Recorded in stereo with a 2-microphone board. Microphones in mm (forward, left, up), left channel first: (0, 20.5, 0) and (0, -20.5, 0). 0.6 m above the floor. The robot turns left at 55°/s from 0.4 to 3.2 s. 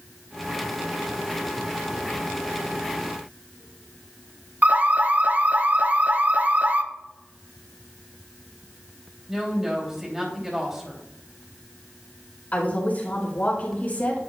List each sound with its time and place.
4.6 s an alarm: 40° right (ahead or behind), 0.6 m
9.3 s a woman speaking: 10° right (ahead or behind), 2.5 m
12.5 s a woman speaking: 45° left (ahead or behind), 4 m